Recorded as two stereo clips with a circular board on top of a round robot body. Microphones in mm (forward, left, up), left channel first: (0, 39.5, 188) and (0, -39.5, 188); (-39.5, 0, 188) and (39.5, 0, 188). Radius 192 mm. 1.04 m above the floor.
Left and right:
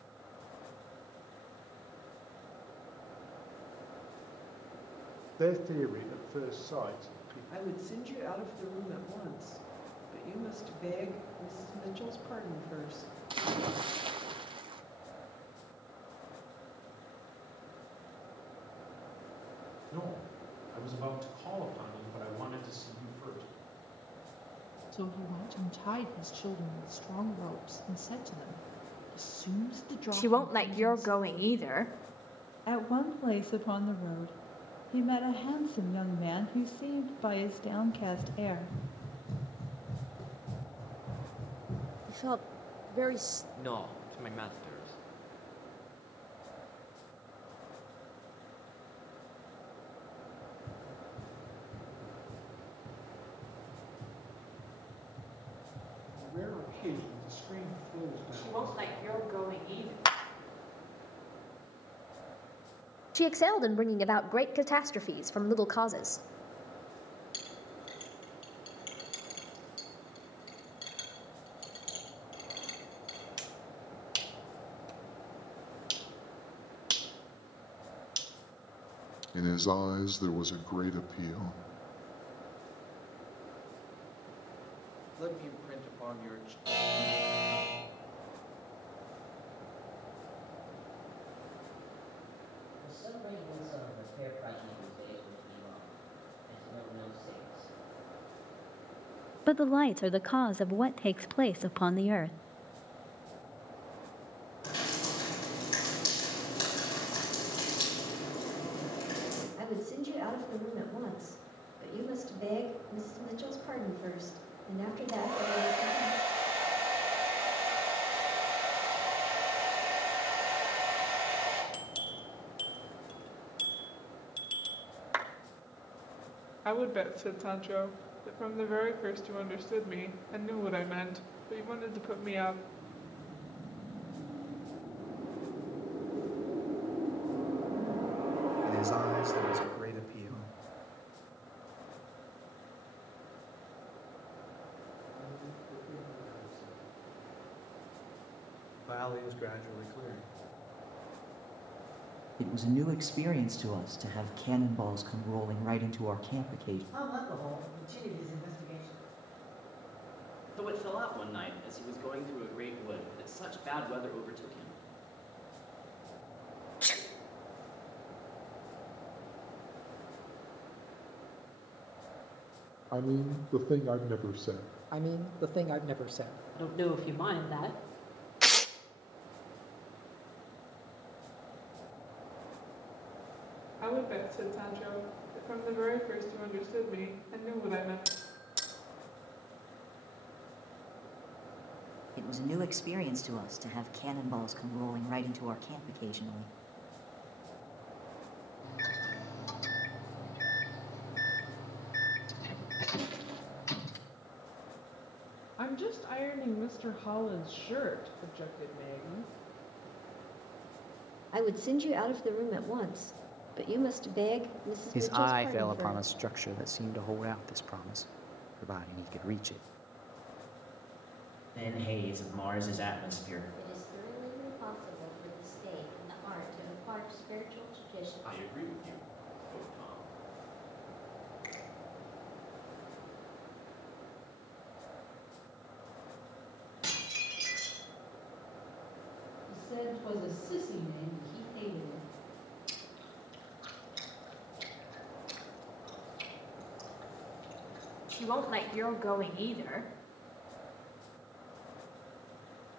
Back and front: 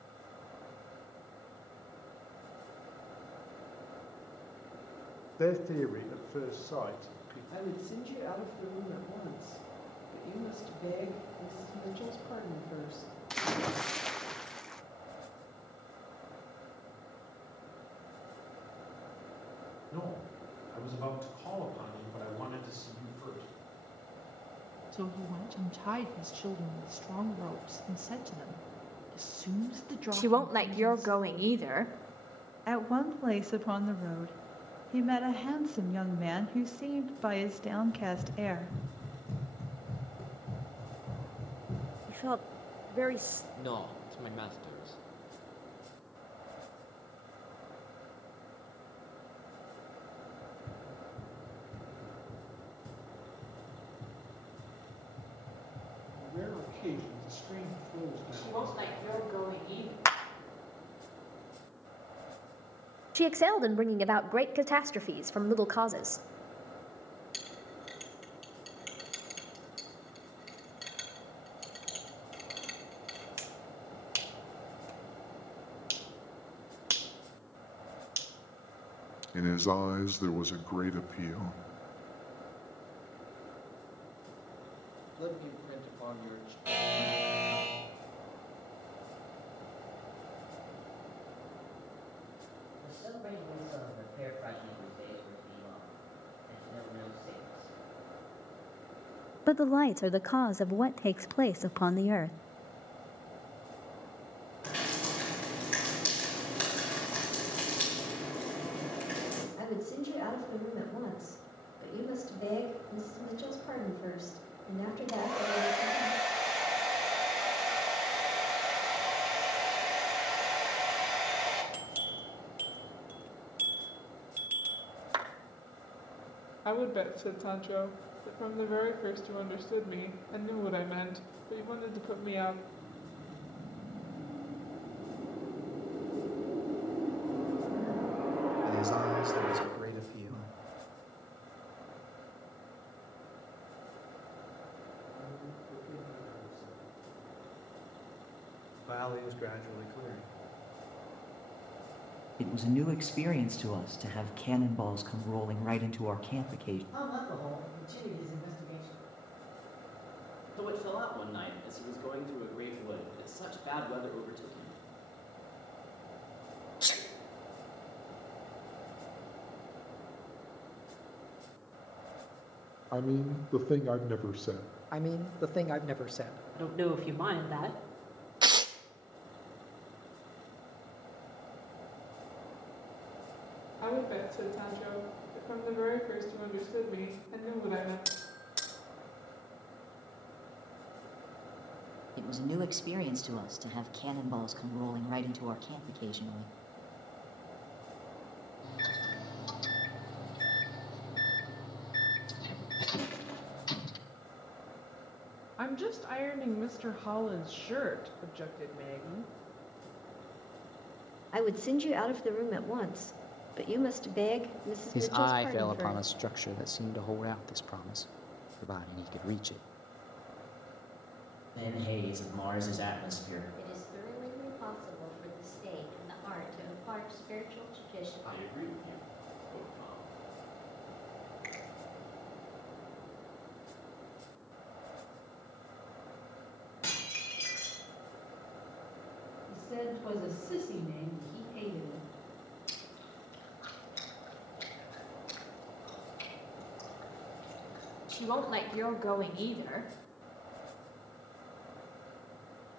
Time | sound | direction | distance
5.4 | a man speaking | 130° right | 1.4 m
7.5 | a woman speaking | straight behind | 2.5 m
13.3 | a splash | 95° right | 0.8 m
19.9 | a man speaking | 120° right | 6.5 m
24.9 | a woman speaking | 75° left | 0.9 m
30.1 | a woman speaking | 40° left | 0.9 m
32.7 | a woman speaking | 85° left | 1.0 m
37.9 | running footsteps | 125° left | 6 m
42.1 | a woman speaking | 60° right | 0.5 m
43.6 | a man speaking | 165° left | 0.6 m
50.4 | running footsteps | 50° right | 2.5 m
56.1 | a man speaking | 70° right | 2.5 m
58.3 | a woman speaking | 145° right | 7.5 m
60.0 | a clap | 125° left | 1.1 m
63.1 | a woman speaking | 50° left | 0.8 m
67.3 | a clink | 95° left | 4.5 m
73.4 | a finger snap | 55° right | 1.4 m
79.3 | a man speaking | 120° left | 0.7 m
85.2 | a man speaking | straight behind | 2.5 m
86.7 | a buzzer | 70° right | 6.5 m
92.8 | a man speaking | 70° right | 5 m
99.5 | a woman speaking | 155° left | 0.5 m
104.6 | dripping | 110° left | 5 m
109.6 | a woman speaking | 135° right | 6 m
115.1 | a hair dryer | 85° right | 3.5 m
121.7 | a bell | 70° left | 1.0 m
125.1 | a clap | 25° right | 1.5 m
126.7 | a woman speaking | 170° right | 1.9 m
132.7 | a whoosh | 75° right | 2.5 m
138.6 | a man speaking | 35° right | 1.8 m
145.1 | a man speaking | 125° right | 4.5 m
148.8 | a man speaking | 135° left | 2.0 m
152.4 | a man speaking | 110° right | 1.1 m
156.9 | a man speaking | 140° right | 6 m
160.6 | a man speaking | 170° left | 3 m
166.8 | a sneeze | 160° left | 2.5 m
172.9 | a man speaking | 95° right | 1.0 m
174.9 | a man speaking | 95° right | 0.7 m
176.6 | a woman speaking | 65° left | 1.3 m
178.4 | tearing paper | 5° left | 0.8 m
183.8 | a woman speaking | 145° right | 4.5 m
188.1 | a bell | 100° right | 1.6 m
192.2 | a man speaking | 35° right | 0.9 m
198.6 | a microwave | 145° left | 0.7 m
203.0 | crushing | 115° right | 0.8 m
205.6 | a woman speaking | 90° left | 1.0 m
211.3 | a woman speaking | 105° right | 1.3 m
214.9 | a man speaking | 145° right | 0.5 m
221.6 | a man speaking | 160° left | 4.5 m
223.6 | a woman speaking | 100° right | 8.5 m
228.2 | a man speaking | straight behind | 6 m
231.4 | a finger snap | 115° left | 2.5 m
236.8 | dishes clattering | 120° right | 5 m
239.5 | a woman speaking | 125° left | 5.5 m
242.7 | chewing | 120° right | 4 m
248.1 | a woman speaking | 155° left | 3 m